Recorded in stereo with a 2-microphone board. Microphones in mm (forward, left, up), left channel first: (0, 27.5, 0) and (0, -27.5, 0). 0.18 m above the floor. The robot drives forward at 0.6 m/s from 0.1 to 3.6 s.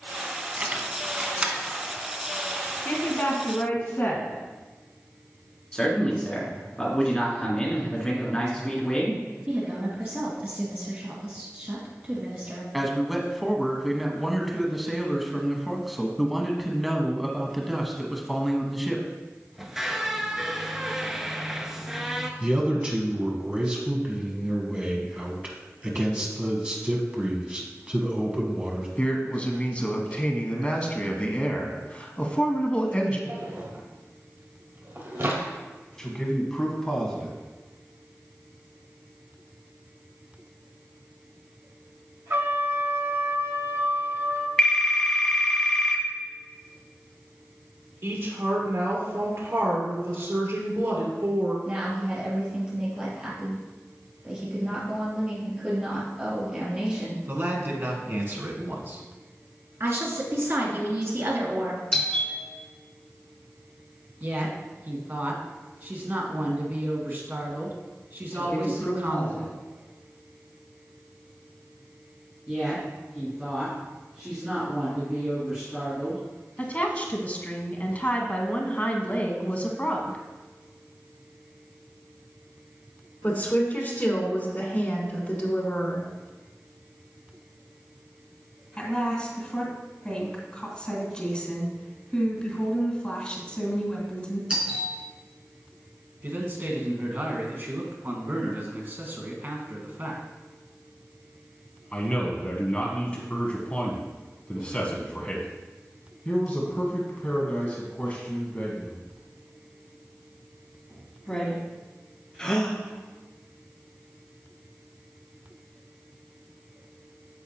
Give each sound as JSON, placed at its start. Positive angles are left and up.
{"t": 0.6, "sound": "keys jangling", "side_deg": -30, "distance_m": 0.7}
{"t": 2.9, "sound": "a woman speaking", "side_deg": 45, "distance_m": 1.8}
{"t": 5.7, "sound": "a man speaking", "side_deg": 15, "distance_m": 2.5}
{"t": 9.5, "sound": "a woman speaking", "side_deg": -35, "distance_m": 1.6}
{"t": 12.7, "sound": "a man speaking", "side_deg": 0, "distance_m": 1.0}
{"t": 19.6, "sound": "a squeak", "side_deg": -10, "distance_m": 0.7}
{"t": 22.4, "sound": "a man speaking", "side_deg": -20, "distance_m": 1.1}
{"t": 29.0, "sound": "a man speaking", "side_deg": 25, "distance_m": 1.1}
{"t": 33.3, "sound": "a drawer", "side_deg": -45, "distance_m": 1.9}
{"t": 36.0, "sound": "a man speaking", "side_deg": 10, "distance_m": 1.3}
{"t": 42.3, "sound": "a trumpet", "side_deg": -40, "distance_m": 0.6}
{"t": 44.6, "sound": "a phone ringing", "side_deg": 15, "distance_m": 0.9}
{"t": 48.0, "sound": "a woman speaking", "side_deg": -60, "distance_m": 3.0}
{"t": 51.6, "sound": "a woman speaking", "side_deg": -15, "distance_m": 3.5}
{"t": 57.3, "sound": "a man speaking", "side_deg": -40, "distance_m": 1.6}
{"t": 59.8, "sound": "a woman speaking", "side_deg": -55, "distance_m": 2.0}
{"t": 61.9, "sound": "a doorbell", "side_deg": 5, "distance_m": 2.5}
{"t": 64.2, "sound": "a woman speaking", "side_deg": -40, "distance_m": 1.5}
{"t": 68.3, "sound": "a man speaking", "side_deg": 40, "distance_m": 2.0}
{"t": 72.5, "sound": "a woman speaking", "side_deg": -10, "distance_m": 2.5}
{"t": 76.6, "sound": "a woman speaking", "side_deg": 30, "distance_m": 1.1}
{"t": 83.2, "sound": "a woman speaking", "side_deg": 35, "distance_m": 1.7}
{"t": 88.8, "sound": "a woman speaking", "side_deg": 20, "distance_m": 1.8}
{"t": 94.5, "sound": "a doorbell", "side_deg": -20, "distance_m": 3.5}
{"t": 96.2, "sound": "a man speaking", "side_deg": -40, "distance_m": 1.5}
{"t": 101.9, "sound": "a man speaking", "side_deg": 25, "distance_m": 1.1}
{"t": 106.2, "sound": "a man speaking", "side_deg": 30, "distance_m": 1.2}
{"t": 109.1, "sound": "writing", "side_deg": 15, "distance_m": 1.5}
{"t": 112.4, "sound": "a gasp", "side_deg": 15, "distance_m": 1.1}